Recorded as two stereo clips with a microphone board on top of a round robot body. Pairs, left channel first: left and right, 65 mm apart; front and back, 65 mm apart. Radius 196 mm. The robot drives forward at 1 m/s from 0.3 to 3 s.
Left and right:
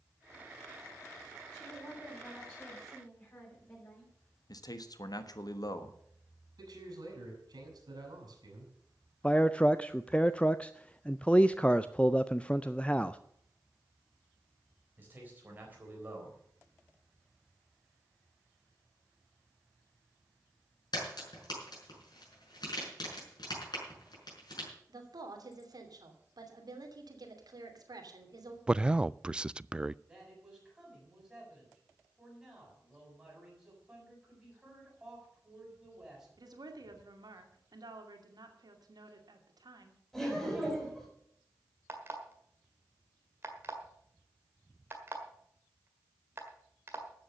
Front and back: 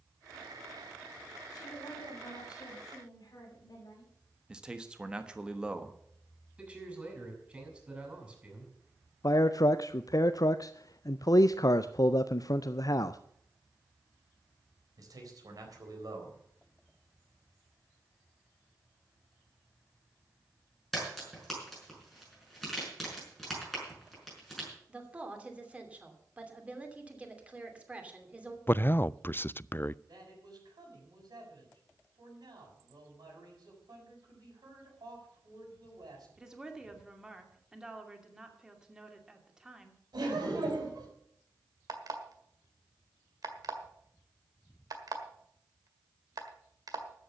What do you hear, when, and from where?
1.5 s a woman speaking: 30° left, 6 m; by 4.1 s 40° left, 5 m
4.5 s a man speaking: 105° left, 1.3 m
6.6 s a man speaking: 110° right, 5.5 m
9.2 s a man speaking: 15° left, 0.6 m
15.0 s a man speaking: 155° right, 4 m
20.9 s a crack: 90° left, 6 m
24.9 s a woman speaking: 110° right, 3 m
28.7 s a man speaking: 25° right, 0.5 m
30.1 s a man speaking: 170° right, 7.5 m
36.4 s a woman speaking: 100° right, 2.5 m
40.1 s laughter: 175° left, 6 m
41.9 s an alarm clock: 150° right, 1.7 m